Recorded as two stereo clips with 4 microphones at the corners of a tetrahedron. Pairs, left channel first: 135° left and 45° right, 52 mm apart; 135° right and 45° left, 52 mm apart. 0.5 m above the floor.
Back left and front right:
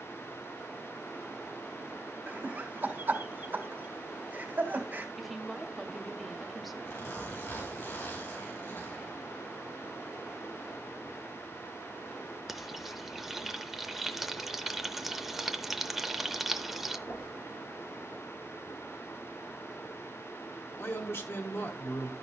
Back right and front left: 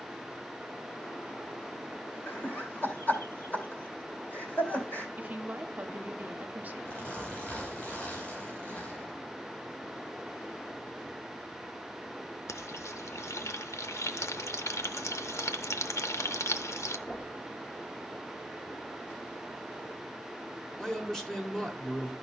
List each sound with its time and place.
2.3 s laughter: 95° right, 2 m
5.2 s a woman speaking: 40° left, 0.8 m
6.8 s a zipper: 165° left, 3.5 m
12.5 s frying: 130° right, 0.6 m
17.1 s knocking: 170° left, 6.5 m
20.8 s a man speaking: 145° left, 2.0 m